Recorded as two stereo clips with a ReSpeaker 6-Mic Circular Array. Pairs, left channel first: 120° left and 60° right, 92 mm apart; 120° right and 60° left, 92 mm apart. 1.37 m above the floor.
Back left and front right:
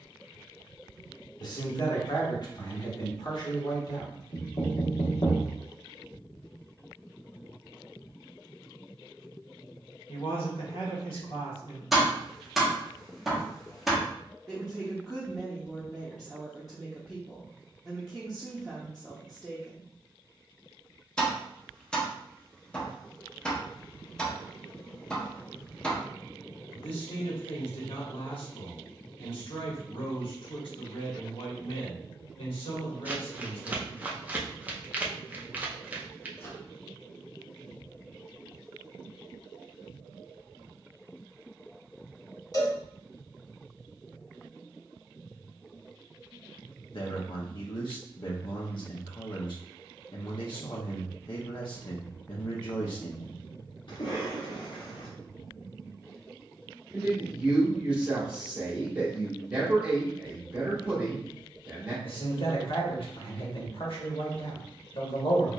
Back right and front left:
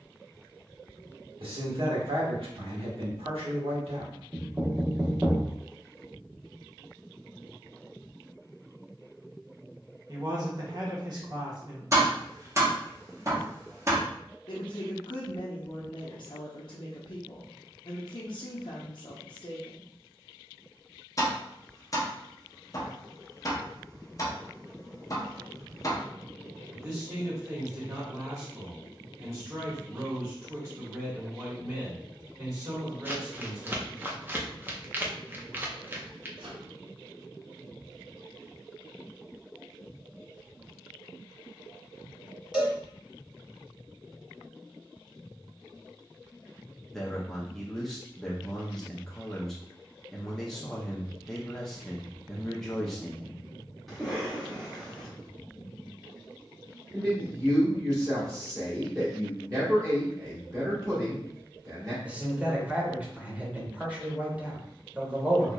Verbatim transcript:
The synthetic fabrics plant had been partially wiped out. He was at the head of his class in It would take a good many Lord Mayors, however, to make a people, and the king soon found himself mistaken. This state of things did not last long, and strife rose twixt the red and white men, and some of the redskins that Thereupon he loosed their bonds and collars, and when they saw him, they blessed him and rejoiced in him. And didn't you yourself say that you never ate a better pudding than that? The synthetic fabrics plant had been partially wiped out, though the lower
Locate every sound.
1.4 s a man speaking: 80° left, 1.5 m
4.3 s knocking: 135° left, 1.3 m
10.1 s a man speaking: 105° left, 1.3 m
11.9 s tapping: 30° left, 0.9 m
14.5 s a woman speaking: 150° right, 0.7 m
21.2 s tapping: 160° right, 0.9 m
26.7 s a man speaking: 125° left, 1.8 m
33.0 s crumpling: 5° left, 0.6 m
36.4 s a microwave: 60° left, 2.0 m
42.5 s a cowbell: 140° left, 1.7 m
46.9 s a man speaking: 155° left, 0.6 m
53.9 s a cough: 150° left, 1.1 m
56.9 s a man speaking: 15° left, 1.4 m
62.0 s a man speaking: 135° left, 1.2 m